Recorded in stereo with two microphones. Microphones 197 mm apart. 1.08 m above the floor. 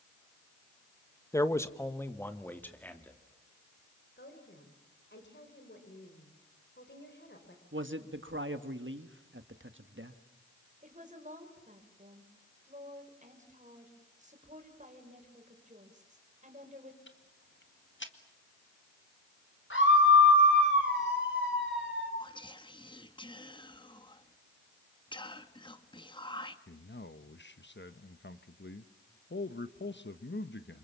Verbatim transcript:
There was only one way to end it. Go to him and tell him what you mean, holding your head up like... Was it the cry of relief at the touch of death? It was a long platform, floored and tarred, supported by a network of joists, and under which... Whatever you do, don't look behind. He knows, she said uncomfortably. Old Repulsive moved again.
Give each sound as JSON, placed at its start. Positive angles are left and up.
{"t": 1.3, "sound": "a man speaking", "side_deg": 15, "distance_m": 1.0}
{"t": 4.2, "sound": "a woman speaking", "side_deg": 65, "distance_m": 3.5}
{"t": 7.7, "sound": "a man speaking", "side_deg": -75, "distance_m": 1.5}
{"t": 10.8, "sound": "a woman speaking", "side_deg": -40, "distance_m": 5.0}
{"t": 17.1, "sound": "ticking", "side_deg": 70, "distance_m": 1.9}
{"t": 19.7, "sound": "a scream", "side_deg": 75, "distance_m": 6.5}
{"t": 22.2, "sound": "whispering", "side_deg": 25, "distance_m": 1.4}
{"t": 26.7, "sound": "a man speaking", "side_deg": 65, "distance_m": 1.1}